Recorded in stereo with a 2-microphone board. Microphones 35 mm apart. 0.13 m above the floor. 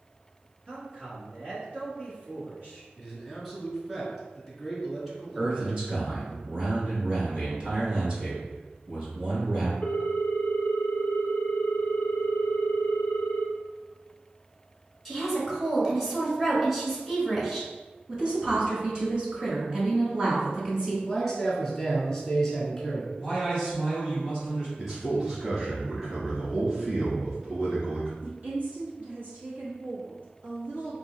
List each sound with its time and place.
0.7 s a man speaking: 40° right (ahead or behind), 1.6 m
3.0 s a man speaking: 5° right (ahead or behind), 1.5 m
5.3 s a man speaking: 35° right (ahead or behind), 1.9 m
9.8 s a ringtone: 40° left (ahead or behind), 0.6 m
15.1 s a woman speaking: 5° right (ahead or behind), 1.2 m
18.1 s a woman speaking: 25° right (ahead or behind), 1.3 m
21.1 s a man speaking: 10° left (ahead or behind), 1.1 m
23.2 s a man speaking: 35° right (ahead or behind), 1.5 m
24.8 s a man speaking: 10° right (ahead or behind), 1.8 m
28.2 s a woman speaking: 50° right (ahead or behind), 1.9 m